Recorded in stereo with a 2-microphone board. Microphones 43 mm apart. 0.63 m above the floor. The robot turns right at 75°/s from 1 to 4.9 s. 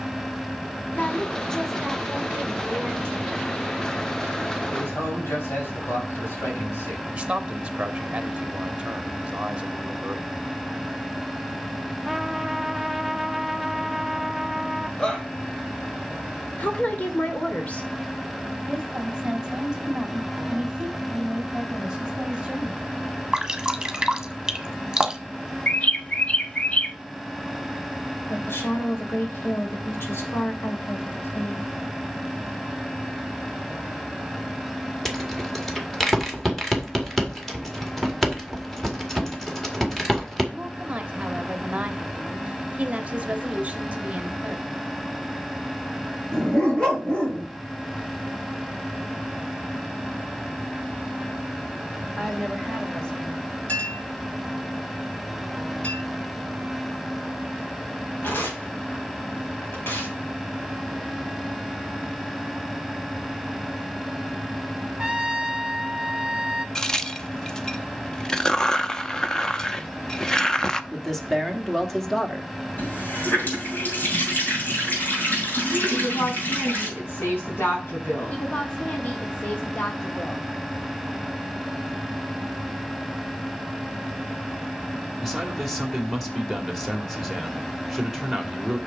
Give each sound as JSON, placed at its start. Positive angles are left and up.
{"t": 0.9, "sound": "a woman speaking", "azimuth_deg": 130, "distance_m": 2.0}
{"t": 4.7, "sound": "a man speaking", "side_deg": 60, "distance_m": 5.0}
{"t": 7.1, "sound": "a man speaking", "side_deg": -25, "distance_m": 1.3}
{"t": 12.1, "sound": "a trumpet", "side_deg": 5, "distance_m": 0.9}
{"t": 15.0, "sound": "a shout", "side_deg": 20, "distance_m": 3.0}
{"t": 16.6, "sound": "a woman speaking", "side_deg": 35, "distance_m": 2.0}
{"t": 18.7, "sound": "a woman speaking", "side_deg": -10, "distance_m": 3.5}
{"t": 23.3, "sound": "dripping", "side_deg": -15, "distance_m": 1.4}
{"t": 25.7, "sound": "a bird", "side_deg": 35, "distance_m": 0.7}
{"t": 28.3, "sound": "a woman speaking", "side_deg": 75, "distance_m": 3.0}
{"t": 35.0, "sound": "a rattle", "side_deg": 5, "distance_m": 2.0}
{"t": 40.5, "sound": "a woman speaking", "side_deg": -30, "distance_m": 1.2}
{"t": 46.3, "sound": "a dog barking", "side_deg": 20, "distance_m": 3.5}
{"t": 52.2, "sound": "a woman speaking", "side_deg": 20, "distance_m": 3.0}
{"t": 53.7, "sound": "a clink", "side_deg": 35, "distance_m": 4.5}
{"t": 58.2, "sound": "tearing paper", "side_deg": 60, "distance_m": 4.5}
{"t": 65.0, "sound": "a trumpet", "side_deg": -15, "distance_m": 0.9}
{"t": 66.8, "sound": "a crack", "side_deg": 15, "distance_m": 0.7}
{"t": 70.9, "sound": "a man speaking", "side_deg": 5, "distance_m": 1.6}
{"t": 72.8, "sound": "a running tap", "side_deg": 50, "distance_m": 5.0}
{"t": 75.9, "sound": "a woman speaking", "side_deg": 65, "distance_m": 4.5}
{"t": 78.3, "sound": "a woman speaking", "side_deg": 45, "distance_m": 1.3}
{"t": 85.2, "sound": "a man speaking", "side_deg": 5, "distance_m": 2.5}